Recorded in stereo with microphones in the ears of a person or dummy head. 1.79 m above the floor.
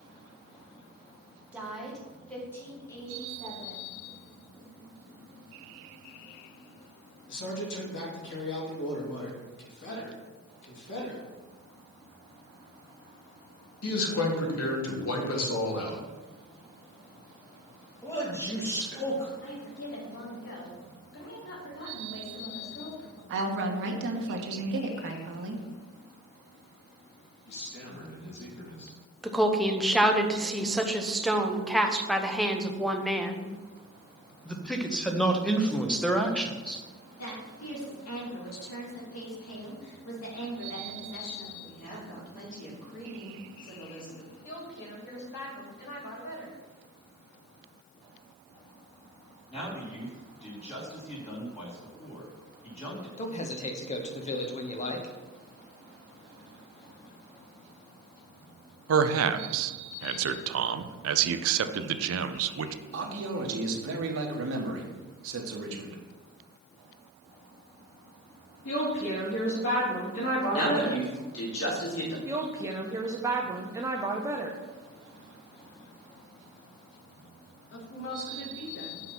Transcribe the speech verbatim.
Died fifteen eighty-seven. The sergeant turned back to carry out the order, muttered, Confederate, Confederate. He is quite prepared to wipe us all out. What you spoke? I forgive it long ago, but I have not forgotten the way some of us go. I'll run right down to Fletcher's and get it, cried Molly. He stammered in his eagerness. The Colchians shouted to see such a stone cast by the hands of one man. The pickets had not influenced their actions. That fierce anger which turns the face pale was the anger that had possession of we have got plenty of cream, said Elizabeth. The old cannon goes backwards, and I got better. Now the youth did just as he had done twice before. He jumped. Don't hesitate to go to the village when you like. Perhaps, answered Tom, as he accepted the gems, which... Archaeology is very like remembering, said Sir Richard. The old piano here is a bad one, and I bought now a better. Now the youth did just as he had done. The old piano here is a bad one, and I bought a better. But who else could it be then?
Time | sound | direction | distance
1.5 | a woman speaking | 5° right (ahead or behind) | 1.7 m
7.3 | a man speaking | 70° left (ahead or behind) | 3 m
13.8 | a man speaking | 80° left | 1.8 m
18.0 | a man speaking | 15° left (ahead or behind) | 2.5 m
19.4 | a woman speaking | 65° left (ahead or behind) | 3.5 m
23.3 | a woman speaking | 60° right (ahead or behind) | 1.3 m
27.5 | a man speaking | 60° left (ahead or behind) | 3.5 m
29.2 | a woman speaking | 5° left (ahead or behind) | 0.9 m
34.5 | a man speaking | 5° left (ahead or behind) | 0.9 m
37.2 | a woman speaking | 80° left | 3 m
41.6 | a woman speaking | 50° left (ahead or behind) | 3.5 m
44.4 | a woman speaking | 65° left (ahead or behind) | 3.5 m
49.5 | a man speaking | 30° left (ahead or behind) | 3 m
53.2 | a man speaking | 40° left (ahead or behind) | 1.0 m
58.9 | a man speaking | 75° right (ahead or behind) | 0.7 m
62.9 | a man speaking | 70° right (ahead or behind) | 1.5 m
68.7 | a woman speaking | 85° left | 3.5 m
70.5 | a man speaking | 75° left (ahead or behind) | 3.5 m
72.2 | a woman speaking | 20° right (ahead or behind) | 0.6 m
77.7 | a woman speaking | 65° left (ahead or behind) | 1.6 m